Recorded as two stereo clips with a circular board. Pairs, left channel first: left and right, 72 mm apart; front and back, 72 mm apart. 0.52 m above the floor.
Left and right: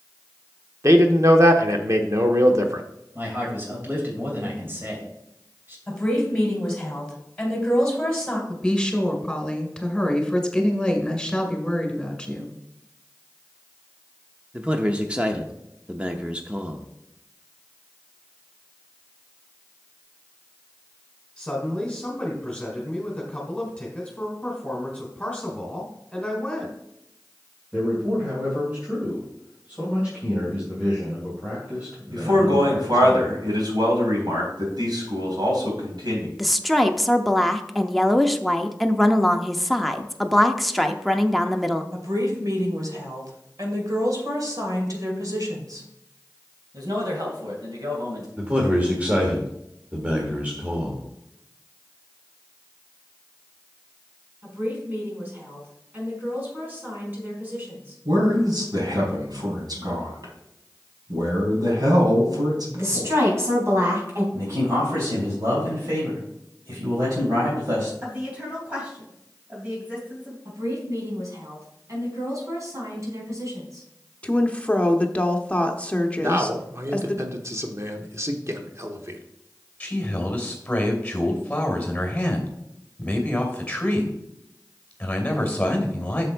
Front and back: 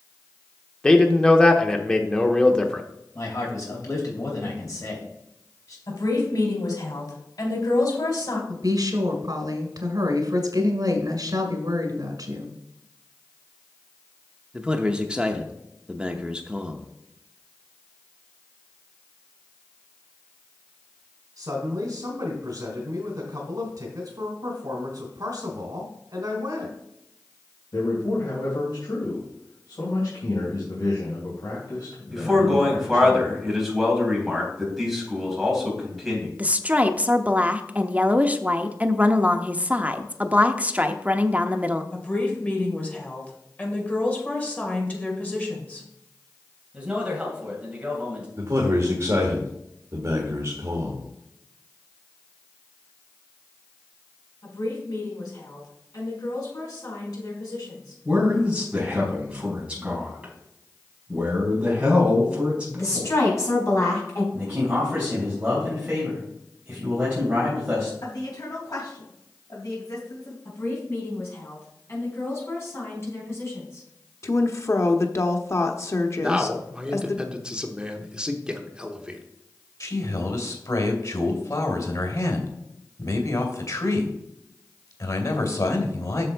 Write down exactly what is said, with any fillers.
They didn't know that, and it made no real difference. My heart was uplifted more than I can say. A brief meeting was held, and the girls were assigned. Be sure, Polly, to hurry, for it's getting late and I shall be worried about you. The punter is excited. The banker is calm. Suddenly, somebody presented me with a couple of tickets for a performance of Parsifal, and I went. The report, however, was true. So much keener is the vision of a practiced... Before going farther, it is well to remark that these schools also continue. The stripes are black and yellowish white and run along his sides, a black stripe running down the middle. A brief meeting was held, and the girls were assigned to their positions. There's no other help for it than to go home and... The punter is excited. The banker is calm. A brief meeting was held, and the girls were assigned to their positions. Where is the heaven for its God? Where the hell for its... The stripes are black and... The king offers him his love and favor, if you will let him ride with us. Of the eternal question, of the existence of... A brief meeting was held, and the girls were assigned to their positions. To and fro the dull thought surges. Now my independence the... as a man is again elevated. She held a spray of jeweled flowers in her hand, maybe off the tree. And I never saw anything like it.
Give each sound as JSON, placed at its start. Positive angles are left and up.
{"t": 0.8, "sound": "a man speaking", "azimuth_deg": -75, "distance_m": 0.9}
{"t": 3.1, "sound": "a man speaking", "azimuth_deg": -35, "distance_m": 3.0}
{"t": 5.9, "sound": "a woman speaking", "azimuth_deg": 10, "distance_m": 3.5}
{"t": 8.5, "sound": "a woman speaking", "azimuth_deg": 170, "distance_m": 2.0}
{"t": 14.5, "sound": "a man speaking", "azimuth_deg": -135, "distance_m": 0.7}
{"t": 21.4, "sound": "a man speaking", "azimuth_deg": 165, "distance_m": 1.6}
{"t": 27.7, "sound": "a man speaking", "azimuth_deg": -25, "distance_m": 3.0}
{"t": 32.1, "sound": "a man speaking", "azimuth_deg": -90, "distance_m": 3.5}
{"t": 36.4, "sound": "a woman speaking", "azimuth_deg": 180, "distance_m": 0.6}
{"t": 41.9, "sound": "a woman speaking", "azimuth_deg": -65, "distance_m": 2.5}
{"t": 46.7, "sound": "a man speaking", "azimuth_deg": -105, "distance_m": 2.5}
{"t": 48.4, "sound": "a man speaking", "azimuth_deg": -155, "distance_m": 1.5}
{"t": 54.4, "sound": "a woman speaking", "azimuth_deg": -25, "distance_m": 5.0}
{"t": 58.0, "sound": "a man speaking", "azimuth_deg": -105, "distance_m": 4.0}
{"t": 62.8, "sound": "a woman speaking", "azimuth_deg": -40, "distance_m": 4.5}
{"t": 64.3, "sound": "a man speaking", "azimuth_deg": -110, "distance_m": 3.5}
{"t": 68.0, "sound": "a woman speaking", "azimuth_deg": -25, "distance_m": 2.5}
{"t": 70.5, "sound": "a woman speaking", "azimuth_deg": -50, "distance_m": 4.0}
{"t": 74.2, "sound": "a woman speaking", "azimuth_deg": 25, "distance_m": 1.0}
{"t": 76.2, "sound": "a man speaking", "azimuth_deg": -110, "distance_m": 1.0}
{"t": 79.8, "sound": "a man speaking", "azimuth_deg": 15, "distance_m": 2.5}